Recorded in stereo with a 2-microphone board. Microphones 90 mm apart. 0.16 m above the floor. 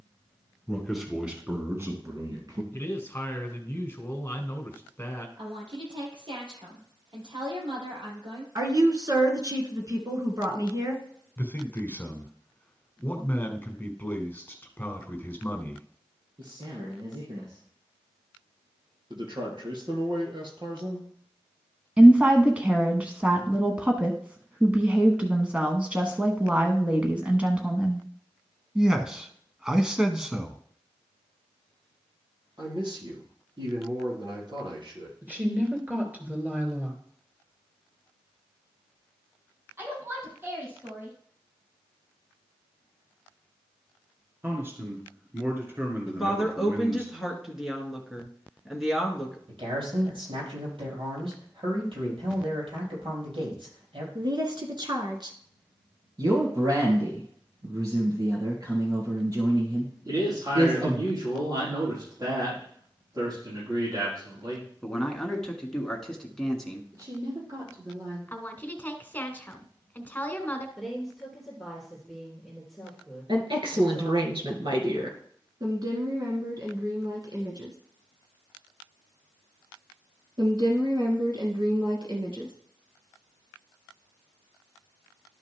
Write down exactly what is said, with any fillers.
Ruckus voiced birds is brilliant. It is higher than usual. I noticed that. I want you to take Scancombe and tell your mother I'm going... Are you, sir, the chief of the people who brought me here? Bethink thee, son. What man can be pleased to part with his money? He stammered in his eagerness. Did the tribe chase them away? Asked Tarzan. Inside the carriage sat little puppets who behaved themselves just like live ladies and gentlemen. Yes, I said so. I miss you, even more than I thought I should. But she never got to the Lila. I don't want a fairy story. Honeston, more determined than... Father opened his heart to the onlooker, and the onlooker... The garrison, snatching up their arms, hurried to repel their attack upon the gates. Every... Lead us to the charge. Your brandy, resumed the other, coming over and joining him. It is higher is than a... usual, I noticed that. Thurston agreed absently. But when I undertook to do artistic dancing... She never got to the line. I want you to take Stanch home and tell your mother... But Ames took his advice as being in itself good. An excellent arrangement, my dear. Some dim-remembered and dreamlike images. Some dim-remembered and dreamlike images.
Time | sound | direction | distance
0.7 | a man speaking | 5° left (ahead or behind) | 1.8 m
2.7 | a man speaking | 25° left (ahead or behind) | 1.6 m
5.4 | a woman speaking | 65° right (ahead or behind) | 4.5 m
8.6 | a woman speaking | 45° right (ahead or behind) | 2 m
11.4 | a man speaking | 20° left (ahead or behind) | 1.3 m
16.4 | a man speaking | 65° right (ahead or behind) | 3.5 m
19.1 | a man speaking | 60° right (ahead or behind) | 3 m
22.0 | a woman speaking | 15° right (ahead or behind) | 1.0 m
28.8 | a man speaking | 10° right (ahead or behind) | 1.0 m
32.6 | a man speaking | 55° right (ahead or behind) | 4.5 m
35.2 | a woman speaking | 20° right (ahead or behind) | 2.5 m
39.8 | a woman speaking | 25° right (ahead or behind) | 5 m
44.4 | a man speaking | 25° right (ahead or behind) | 2 m
46.1 | a woman speaking | 5° right (ahead or behind) | 2.0 m
49.5 | a man speaking | 70° right (ahead or behind) | 5 m
54.1 | a woman speaking | 55° right (ahead or behind) | 1.6 m
56.2 | a man speaking | 55° right (ahead or behind) | 2.5 m
60.0 | a man speaking | 45° right (ahead or behind) | 6 m
64.8 | a man speaking | 5° left (ahead or behind) | 1.6 m
66.9 | a woman speaking | 40° right (ahead or behind) | 6 m
68.3 | a woman speaking | 20° left (ahead or behind) | 1.2 m
70.8 | a woman speaking | 5° right (ahead or behind) | 3.5 m
73.3 | a woman speaking | 60° right (ahead or behind) | 3 m
75.6 | a woman speaking | 45° right (ahead or behind) | 1.6 m
80.4 | a woman speaking | 65° right (ahead or behind) | 3.5 m